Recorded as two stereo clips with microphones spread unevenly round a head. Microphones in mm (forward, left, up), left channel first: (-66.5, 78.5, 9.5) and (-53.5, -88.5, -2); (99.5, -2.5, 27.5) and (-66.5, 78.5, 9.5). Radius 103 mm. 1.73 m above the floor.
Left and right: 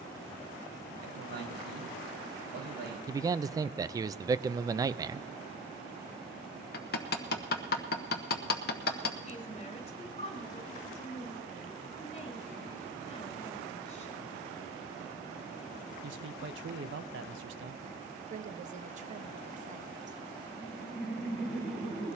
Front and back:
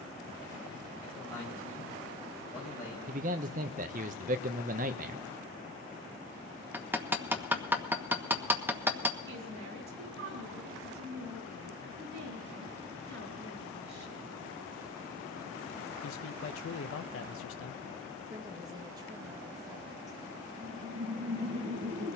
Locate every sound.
1.0 s a man speaking: 105° right, 5 m
3.1 s a man speaking: 155° right, 0.5 m
6.7 s hammering: 75° left, 1.0 m
9.2 s a woman speaking: 145° left, 4.5 m
16.0 s a man speaking: 50° right, 0.6 m
18.3 s a woman speaking: 130° right, 1.1 m
20.5 s laughter: 175° right, 2.5 m